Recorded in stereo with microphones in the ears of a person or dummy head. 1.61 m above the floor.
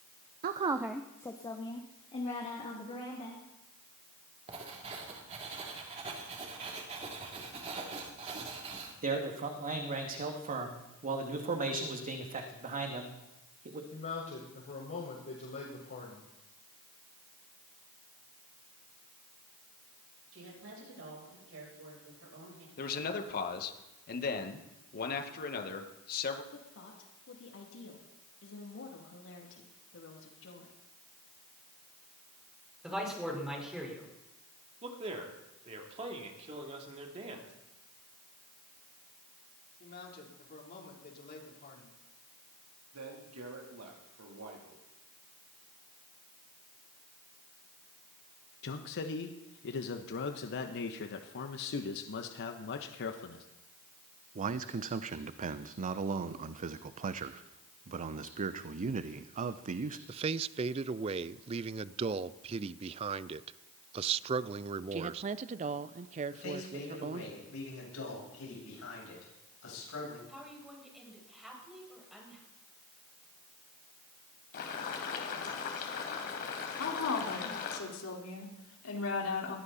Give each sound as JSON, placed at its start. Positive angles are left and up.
{"t": 0.4, "sound": "a woman speaking", "side_deg": -55, "distance_m": 0.7}
{"t": 4.5, "sound": "writing", "side_deg": -25, "distance_m": 3.0}
{"t": 9.0, "sound": "a man speaking", "side_deg": -50, "distance_m": 2.5}
{"t": 13.9, "sound": "a man speaking", "side_deg": 45, "distance_m": 4.5}
{"t": 20.3, "sound": "a woman speaking", "side_deg": -60, "distance_m": 9.0}
{"t": 22.8, "sound": "a man speaking", "side_deg": 55, "distance_m": 1.8}
{"t": 26.5, "sound": "a woman speaking", "side_deg": 75, "distance_m": 2.5}
{"t": 32.8, "sound": "a man speaking", "side_deg": 5, "distance_m": 5.0}
{"t": 34.8, "sound": "a man speaking", "side_deg": -25, "distance_m": 3.0}
{"t": 39.8, "sound": "a man speaking", "side_deg": 55, "distance_m": 4.0}
{"t": 42.9, "sound": "a man speaking", "side_deg": -85, "distance_m": 3.5}
{"t": 48.6, "sound": "a man speaking", "side_deg": 65, "distance_m": 1.2}
{"t": 54.4, "sound": "a man speaking", "side_deg": -45, "distance_m": 0.8}
{"t": 60.1, "sound": "a man speaking", "side_deg": -25, "distance_m": 0.5}
{"t": 64.9, "sound": "a woman speaking", "side_deg": -30, "distance_m": 0.7}
{"t": 66.3, "sound": "a man speaking", "side_deg": 90, "distance_m": 9.0}
{"t": 70.3, "sound": "a woman speaking", "side_deg": 5, "distance_m": 6.5}
{"t": 74.5, "sound": "boiling", "side_deg": 55, "distance_m": 2.5}
{"t": 76.8, "sound": "a woman speaking", "side_deg": 85, "distance_m": 4.5}